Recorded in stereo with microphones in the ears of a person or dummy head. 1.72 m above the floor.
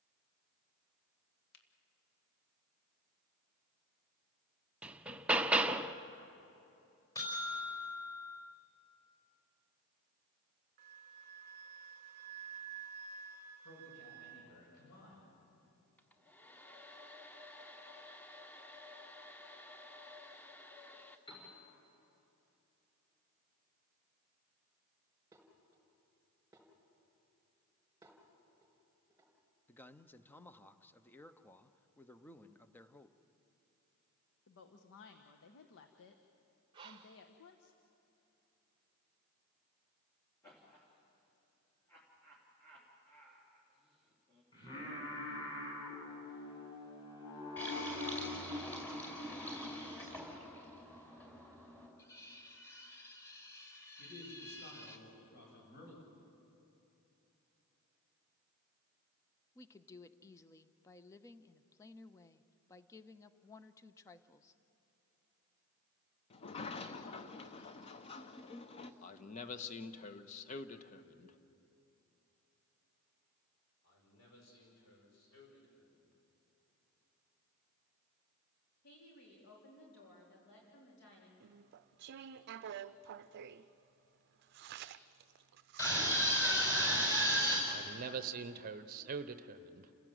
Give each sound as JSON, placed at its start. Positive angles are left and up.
{"t": 1.5, "sound": "a finger snap", "side_deg": 65, "distance_m": 1.9}
{"t": 4.8, "sound": "hammering", "side_deg": -5, "distance_m": 0.8}
{"t": 7.2, "sound": "a buzzer", "side_deg": 20, "distance_m": 5.0}
{"t": 10.8, "sound": "a flute", "side_deg": -50, "distance_m": 0.6}
{"t": 13.6, "sound": "a man speaking", "side_deg": 70, "distance_m": 7.5}
{"t": 16.0, "sound": "a hair dryer", "side_deg": 10, "distance_m": 1.1}
{"t": 21.3, "sound": "a piano", "side_deg": 25, "distance_m": 5.5}
{"t": 25.3, "sound": "dishes clattering", "side_deg": -15, "distance_m": 4.5}
{"t": 29.7, "sound": "a man speaking", "side_deg": 10, "distance_m": 0.8}
{"t": 34.5, "sound": "a woman speaking", "side_deg": 65, "distance_m": 1.1}
{"t": 36.7, "sound": "breathing", "side_deg": -25, "distance_m": 0.8}
{"t": 40.4, "sound": "laughter", "side_deg": 15, "distance_m": 3.5}
{"t": 44.5, "sound": "singing", "side_deg": 25, "distance_m": 8.0}
{"t": 47.6, "sound": "a running tap", "side_deg": 10, "distance_m": 4.5}
{"t": 52.0, "sound": "cutlery clinking", "side_deg": 15, "distance_m": 2.0}
{"t": 54.0, "sound": "a man speaking", "side_deg": 55, "distance_m": 7.5}
{"t": 59.5, "sound": "a woman speaking", "side_deg": 15, "distance_m": 0.9}
{"t": 66.3, "sound": "a sliding door", "side_deg": 35, "distance_m": 0.9}
{"t": 69.0, "sound": "a man speaking", "side_deg": 40, "distance_m": 1.3}
{"t": 73.8, "sound": "a man speaking", "side_deg": 80, "distance_m": 5.5}
{"t": 78.8, "sound": "a woman speaking", "side_deg": 65, "distance_m": 4.0}
{"t": 81.4, "sound": "chewing", "side_deg": -55, "distance_m": 0.5}
{"t": 85.8, "sound": "a scream", "side_deg": 20, "distance_m": 7.0}
{"t": 87.7, "sound": "a man speaking", "side_deg": -50, "distance_m": 0.8}